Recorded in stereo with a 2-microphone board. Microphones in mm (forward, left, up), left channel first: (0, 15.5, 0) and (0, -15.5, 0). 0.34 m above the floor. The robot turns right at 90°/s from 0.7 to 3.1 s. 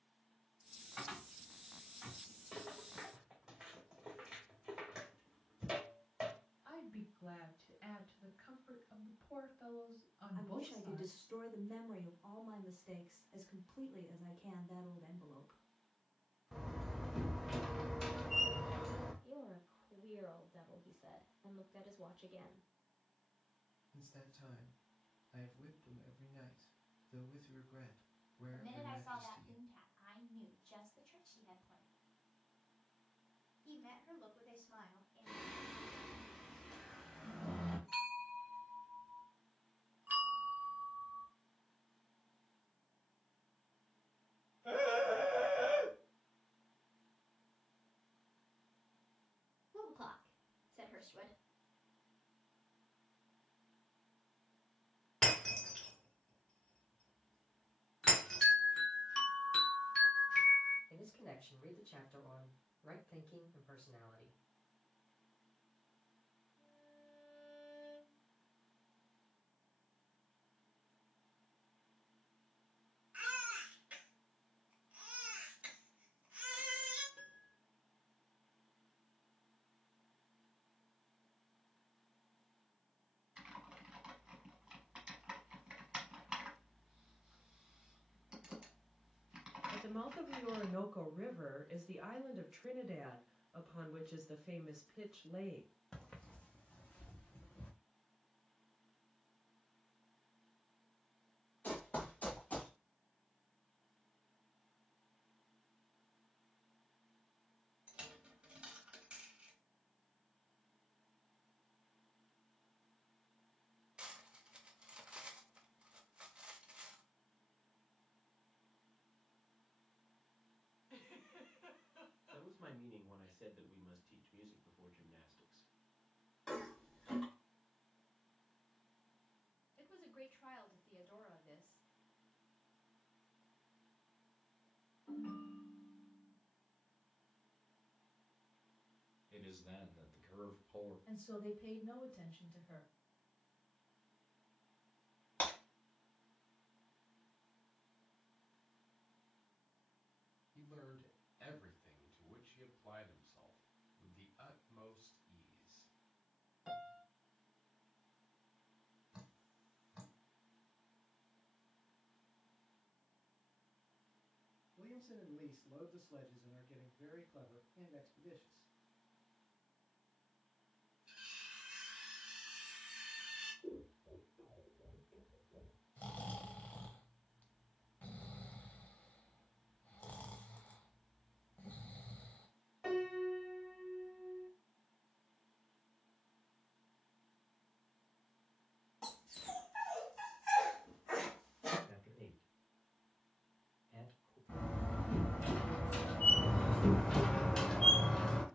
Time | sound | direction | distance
1.0 | a cupboard door | 10° right (ahead or behind) | 1.7 m
2.5 | a rattle | 10° left (ahead or behind) | 1.2 m
6.7 | a woman speaking | 25° left (ahead or behind) | 1.7 m
10.3 | a woman speaking | centre (ahead or behind) | 1.2 m
16.5 | a door slam | centre (ahead or behind) | 0.6 m
19.2 | a woman speaking | 15° right (ahead or behind) | 1.0 m
23.9 | a man speaking | 30° left (ahead or behind) | 1.5 m
28.5 | a woman speaking | 15° left (ahead or behind) | 1.6 m
33.6 | a woman speaking | 55° left (ahead or behind) | 1.6 m
35.3 | singing | 10° left (ahead or behind) | 1.0 m
37.9 | a bell | 10° left (ahead or behind) | 1.9 m
40.1 | a bell | 80° right | 0.8 m
44.6 | a scream | 30° right (ahead or behind) | 1.8 m
49.7 | a woman speaking | 20° right (ahead or behind) | 0.9 m
55.2 | breaking glass | 20° left (ahead or behind) | 1.4 m
58.0 | a chime | 20° left (ahead or behind) | 1.6 m
60.9 | a man speaking | 20° left (ahead or behind) | 1.8 m
66.6 | a violin | centre (ahead or behind) | 1.9 m
73.1 | a baby crying | 45° right (ahead or behind) | 1.0 m
77.2 | a piano | 25° right (ahead or behind) | 0.9 m
83.4 | typing on a keyboard | 25° right (ahead or behind) | 1.1 m
89.7 | a woman speaking | 10° right (ahead or behind) | 1.2 m
95.9 | footsteps | 20° left (ahead or behind) | 0.9 m
101.6 | running footsteps | 50° left (ahead or behind) | 1.1 m
107.9 | a dropped coin | 35° right (ahead or behind) | 0.9 m
114.0 | cutlery clinking | 35° right (ahead or behind) | 0.5 m
120.9 | a giggle | 25° left (ahead or behind) | 1.6 m
122.3 | a man speaking | 10° right (ahead or behind) | 1.0 m
126.5 | a toilet flushing | 15° left (ahead or behind) | 1.0 m
129.8 | a woman speaking | 50° left (ahead or behind) | 1.3 m
135.1 | a ringtone | 60° left (ahead or behind) | 1.6 m
139.3 | a man speaking | 5° right (ahead or behind) | 0.9 m
141.1 | a woman speaking | 40° left (ahead or behind) | 1.9 m
145.4 | breaking glass | 70° left (ahead or behind) | 1.6 m
150.6 | a man speaking | 45° left (ahead or behind) | 2 m
156.7 | a piano | 10° right (ahead or behind) | 1.1 m
159.1 | dripping | 25° right (ahead or behind) | 1.0 m
164.8 | a man speaking | 20° left (ahead or behind) | 1.3 m
171.1 | cutlery clinking | 25° right (ahead or behind) | 1.1 m
173.6 | scissors | 30° left (ahead or behind) | 0.8 m
176.0 | snoring | 60° left (ahead or behind) | 0.5 m
182.8 | a piano | centre (ahead or behind) | 1.4 m
189.0 | a dog barking | 15° left (ahead or behind) | 1.1 m
191.9 | a man speaking | 20° left (ahead or behind) | 1.2 m
194.5 | a door slam | 50° left (ahead or behind) | 1.0 m
196.3 | a door slam | 20° left (ahead or behind) | 0.5 m